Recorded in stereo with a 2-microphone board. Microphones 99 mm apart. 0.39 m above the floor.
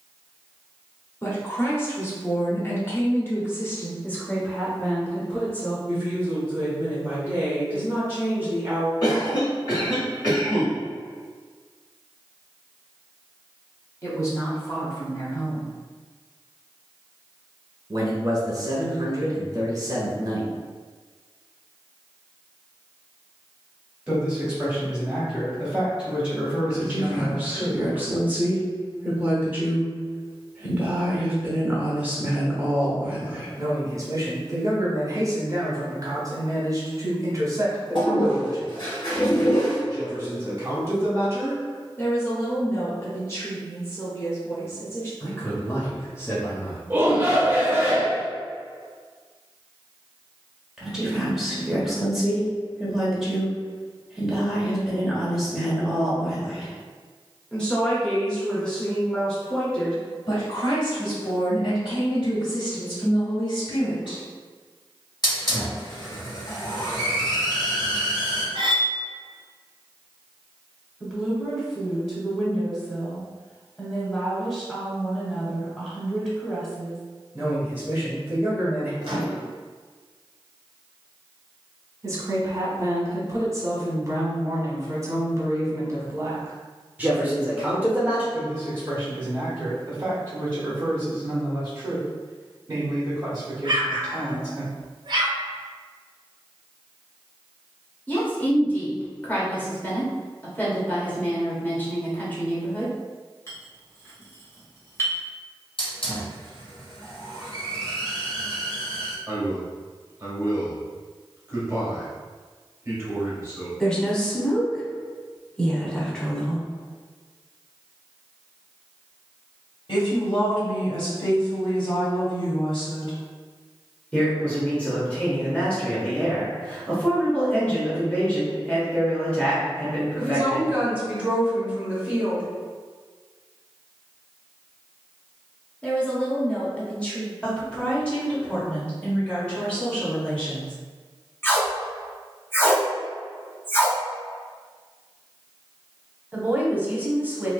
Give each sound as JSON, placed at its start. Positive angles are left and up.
{"t": 1.2, "sound": "a woman speaking", "side_deg": 25, "distance_m": 0.9}
{"t": 4.0, "sound": "a woman speaking", "side_deg": 25, "distance_m": 1.5}
{"t": 5.9, "sound": "a woman speaking", "side_deg": -25, "distance_m": 1.2}
{"t": 9.0, "sound": "a cough", "side_deg": 45, "distance_m": 1.7}
{"t": 14.0, "sound": "a woman speaking", "side_deg": 30, "distance_m": 1.2}
{"t": 17.9, "sound": "a man speaking", "side_deg": -40, "distance_m": 1.0}
{"t": 24.1, "sound": "a man speaking", "side_deg": -10, "distance_m": 2.0}
{"t": 26.7, "sound": "a woman speaking", "side_deg": -15, "distance_m": 1.2}
{"t": 33.6, "sound": "a man speaking", "side_deg": -40, "distance_m": 1.2}
{"t": 38.0, "sound": "a toilet flushing", "side_deg": 60, "distance_m": 1.5}
{"t": 39.9, "sound": "a man speaking", "side_deg": -30, "distance_m": 1.8}
{"t": 42.0, "sound": "a woman speaking", "side_deg": 30, "distance_m": 0.9}
{"t": 45.2, "sound": "a man speaking", "side_deg": 25, "distance_m": 1.4}
{"t": 46.9, "sound": "a shout", "side_deg": -20, "distance_m": 0.9}
{"t": 50.8, "sound": "a woman speaking", "side_deg": -5, "distance_m": 1.2}
{"t": 57.5, "sound": "a woman speaking", "side_deg": 10, "distance_m": 1.1}
{"t": 60.3, "sound": "a woman speaking", "side_deg": 60, "distance_m": 1.8}
{"t": 65.2, "sound": "a hiss", "side_deg": 45, "distance_m": 1.8}
{"t": 68.5, "sound": "cutlery clinking", "side_deg": -60, "distance_m": 1.4}
{"t": 71.0, "sound": "a woman speaking", "side_deg": 10, "distance_m": 1.1}
{"t": 77.3, "sound": "a man speaking", "side_deg": -20, "distance_m": 1.7}
{"t": 79.0, "sound": "a microwave", "side_deg": -55, "distance_m": 1.4}
{"t": 82.0, "sound": "a woman speaking", "side_deg": -35, "distance_m": 1.2}
{"t": 87.0, "sound": "a man speaking", "side_deg": -20, "distance_m": 1.0}
{"t": 88.3, "sound": "a man speaking", "side_deg": -20, "distance_m": 1.7}
{"t": 93.7, "sound": "an explosion", "side_deg": -55, "distance_m": 0.9}
{"t": 98.1, "sound": "a woman speaking", "side_deg": 20, "distance_m": 1.1}
{"t": 103.5, "sound": "a clink", "side_deg": 30, "distance_m": 1.2}
{"t": 105.8, "sound": "a hiss", "side_deg": 75, "distance_m": 1.7}
{"t": 109.3, "sound": "a man speaking", "side_deg": -25, "distance_m": 1.6}
{"t": 113.8, "sound": "a woman speaking", "side_deg": 10, "distance_m": 1.0}
{"t": 119.9, "sound": "a woman speaking", "side_deg": 60, "distance_m": 1.7}
{"t": 124.1, "sound": "a man speaking", "side_deg": 15, "distance_m": 1.1}
{"t": 130.2, "sound": "a woman speaking", "side_deg": -15, "distance_m": 1.1}
{"t": 135.8, "sound": "a woman speaking", "side_deg": 15, "distance_m": 1.0}
{"t": 137.4, "sound": "a woman speaking", "side_deg": 10, "distance_m": 1.6}
{"t": 141.4, "sound": "tape being pulled", "side_deg": 20, "distance_m": 0.8}
{"t": 146.3, "sound": "a woman speaking", "side_deg": -20, "distance_m": 0.8}